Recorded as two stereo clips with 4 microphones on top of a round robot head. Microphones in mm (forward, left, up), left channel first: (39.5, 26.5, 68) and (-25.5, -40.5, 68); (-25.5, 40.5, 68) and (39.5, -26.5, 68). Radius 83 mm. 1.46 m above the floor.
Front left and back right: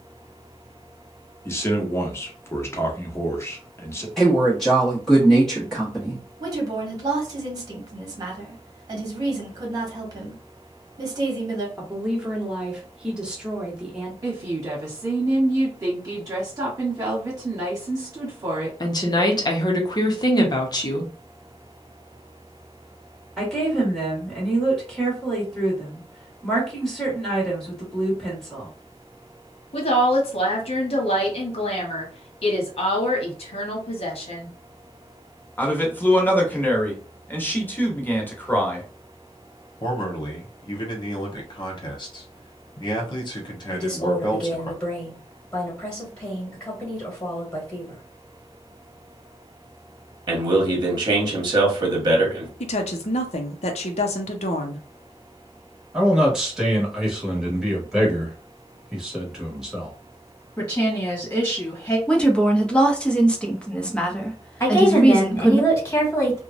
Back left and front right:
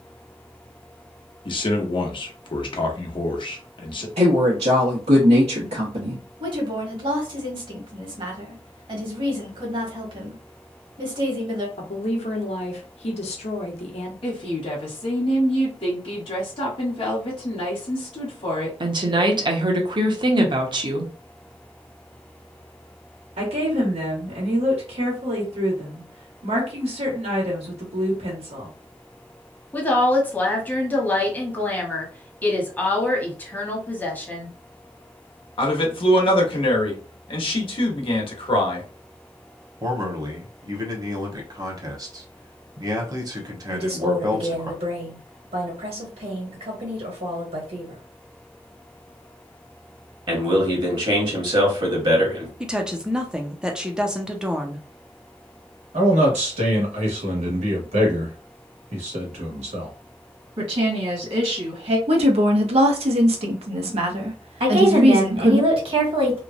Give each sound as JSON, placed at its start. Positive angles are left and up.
{"t": 1.4, "sound": "a man speaking", "azimuth_deg": 105, "distance_m": 0.9}
{"t": 4.2, "sound": "a woman speaking", "azimuth_deg": -40, "distance_m": 1.0}
{"t": 6.4, "sound": "a woman speaking", "azimuth_deg": -85, "distance_m": 1.3}
{"t": 11.8, "sound": "a woman speaking", "azimuth_deg": 145, "distance_m": 0.9}
{"t": 14.2, "sound": "a woman speaking", "azimuth_deg": 170, "distance_m": 1.1}
{"t": 18.8, "sound": "a woman speaking", "azimuth_deg": -5, "distance_m": 0.8}
{"t": 23.4, "sound": "a woman speaking", "azimuth_deg": -40, "distance_m": 1.3}
{"t": 29.7, "sound": "a woman speaking", "azimuth_deg": 65, "distance_m": 1.1}
{"t": 35.6, "sound": "a man speaking", "azimuth_deg": 115, "distance_m": 1.0}
{"t": 39.8, "sound": "a man speaking", "azimuth_deg": 5, "distance_m": 1.2}
{"t": 43.7, "sound": "a woman speaking", "azimuth_deg": -30, "distance_m": 1.5}
{"t": 50.3, "sound": "a man speaking", "azimuth_deg": -90, "distance_m": 1.2}
{"t": 52.6, "sound": "a woman speaking", "azimuth_deg": 40, "distance_m": 0.6}
{"t": 55.9, "sound": "a man speaking", "azimuth_deg": -50, "distance_m": 1.3}
{"t": 60.6, "sound": "a woman speaking", "azimuth_deg": -20, "distance_m": 1.6}
{"t": 62.1, "sound": "a woman speaking", "azimuth_deg": -35, "distance_m": 0.9}
{"t": 64.6, "sound": "a woman speaking", "azimuth_deg": -20, "distance_m": 1.6}